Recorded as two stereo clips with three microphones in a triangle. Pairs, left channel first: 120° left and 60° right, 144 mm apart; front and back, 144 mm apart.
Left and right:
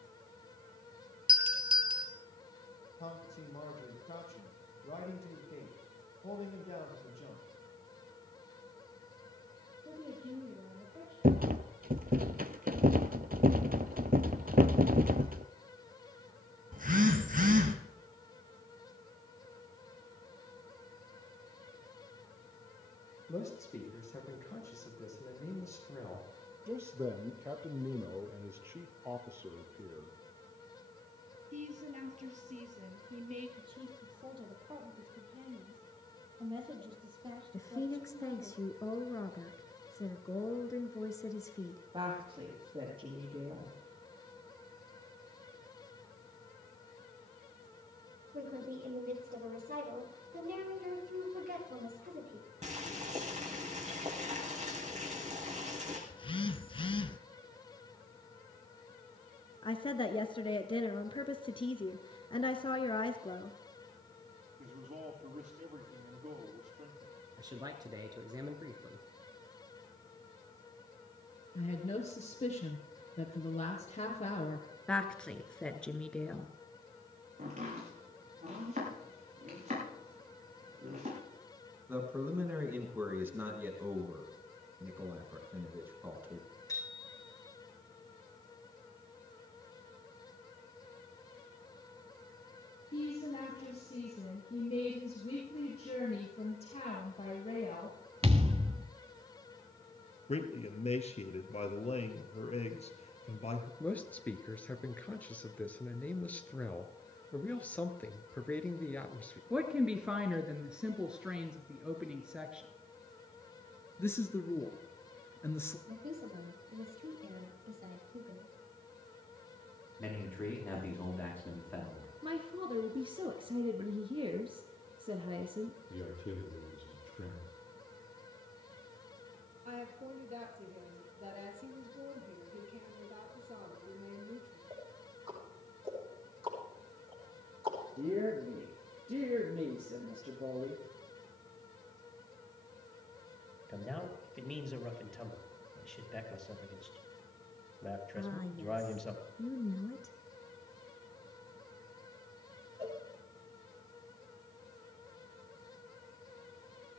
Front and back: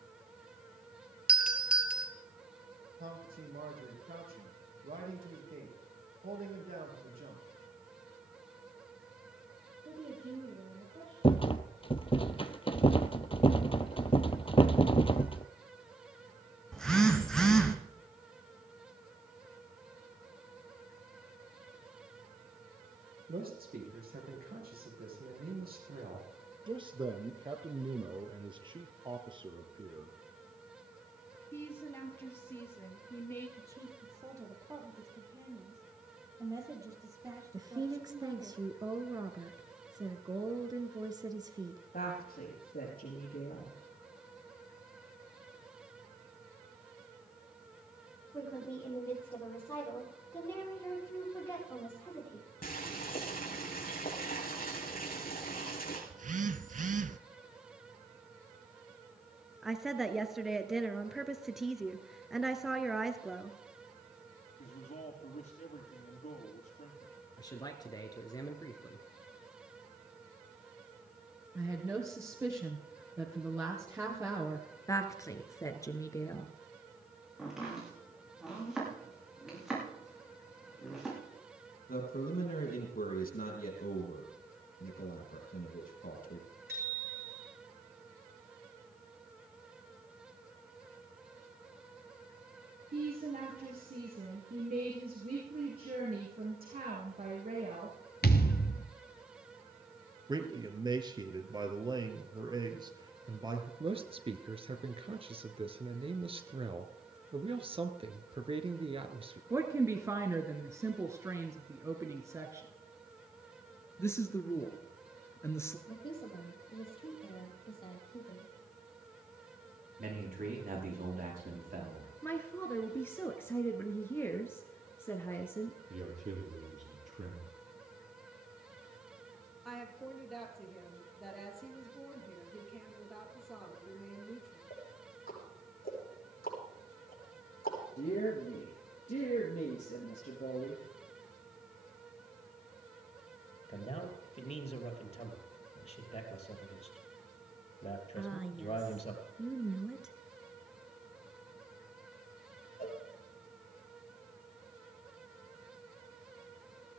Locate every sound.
1.3 s a doorbell: 100° right, 2.5 m
3.0 s a man speaking: 165° left, 4.5 m
9.8 s a woman speaking: 130° right, 7 m
11.2 s a rattle: 55° right, 0.7 m
16.7 s a phone buzzing: 85° right, 1.6 m
23.3 s a man speaking: 170° right, 4 m
26.7 s a man speaking: 130° right, 1.9 m
31.5 s a woman speaking: 70° right, 2.5 m
33.6 s a woman speaking: 115° right, 3 m
37.5 s a woman speaking: 160° left, 1.3 m
41.9 s a woman speaking: 5° right, 5 m
48.3 s a woman speaking: 75° right, 9.5 m
52.6 s boiling: 20° right, 4.5 m
56.1 s a phone buzzing: 170° left, 0.6 m
59.6 s a woman speaking: 95° left, 1.4 m
64.6 s a man speaking: 30° right, 7 m
67.4 s a man speaking: 30° right, 1.4 m
71.5 s a woman speaking: 120° left, 2.0 m
74.9 s a woman speaking: 40° left, 1.3 m
77.4 s chopping: 95° right, 7.5 m
81.9 s a man speaking: 15° left, 4 m
86.7 s a bicycle bell: 175° right, 5 m
92.9 s a woman speaking: 165° left, 5 m
98.2 s a thud: 5° right, 1.0 m
100.3 s a man speaking: 130° left, 1.8 m
103.8 s a man speaking: 165° right, 1.4 m
109.5 s a woman speaking: 135° right, 1.4 m
114.0 s a man speaking: 60° left, 1.3 m
115.9 s a woman speaking: 55° right, 4.5 m
120.0 s a man speaking: 160° right, 7.5 m
122.2 s a woman speaking: 65° right, 1.4 m
125.9 s a man speaking: 165° left, 2.5 m
129.7 s a woman speaking: 90° right, 4 m
134.7 s ticking: 5° right, 6.5 m
138.0 s a woman speaking: 25° right, 3.5 m
143.7 s a man speaking: 35° left, 3 m
148.2 s a woman speaking: 100° left, 1.1 m
152.8 s a cowbell: 5° right, 6 m